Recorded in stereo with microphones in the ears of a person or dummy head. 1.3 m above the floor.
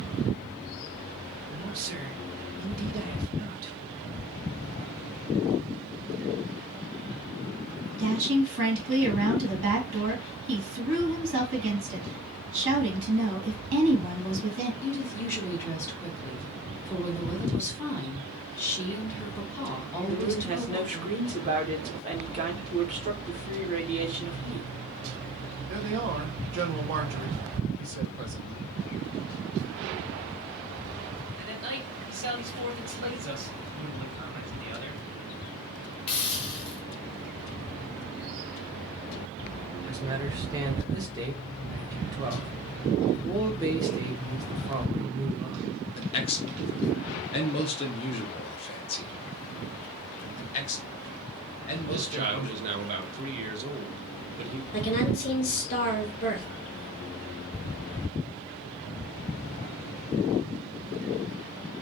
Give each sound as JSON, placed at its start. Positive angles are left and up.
{"t": 1.5, "sound": "a man speaking", "side_deg": -45, "distance_m": 0.8}
{"t": 8.0, "sound": "a woman speaking", "side_deg": -75, "distance_m": 1.5}
{"t": 14.8, "sound": "a woman speaking", "side_deg": 15, "distance_m": 1.1}
{"t": 20.1, "sound": "a woman speaking", "side_deg": -30, "distance_m": 0.8}
{"t": 25.7, "sound": "a man speaking", "side_deg": -60, "distance_m": 0.6}
{"t": 31.4, "sound": "a man speaking", "side_deg": -60, "distance_m": 1.2}
{"t": 36.1, "sound": "a hiss", "side_deg": 30, "distance_m": 0.7}
{"t": 39.9, "sound": "a man speaking", "side_deg": -15, "distance_m": 0.6}
{"t": 46.0, "sound": "a man speaking", "side_deg": 35, "distance_m": 0.6}
{"t": 50.4, "sound": "a man speaking", "side_deg": 50, "distance_m": 0.8}
{"t": 51.9, "sound": "a man speaking", "side_deg": -35, "distance_m": 0.8}
{"t": 54.7, "sound": "a woman speaking", "side_deg": 40, "distance_m": 0.7}